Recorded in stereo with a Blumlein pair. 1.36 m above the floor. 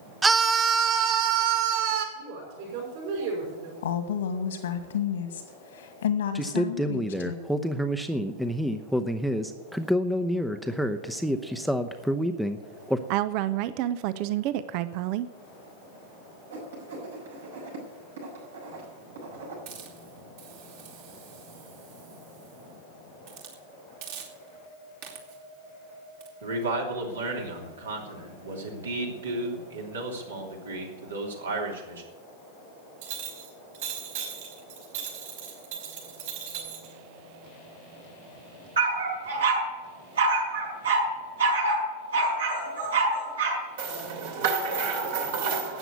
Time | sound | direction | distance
0.2 | a scream | 15° right | 1.6 m
2.1 | a woman speaking | 50° right | 6 m
3.8 | a woman speaking | 65° left | 1.7 m
6.3 | a man speaking | straight ahead | 0.8 m
13.1 | a woman speaking | 45° right | 0.7 m
16.5 | writing | 70° right | 5.5 m
19.7 | a hiss | 50° right | 2.5 m
26.4 | a man speaking | 70° right | 3 m
33.0 | a clink | 55° right | 5 m
38.8 | a dog barking | 70° right | 5.5 m
43.8 | a rattle | 55° right | 2.5 m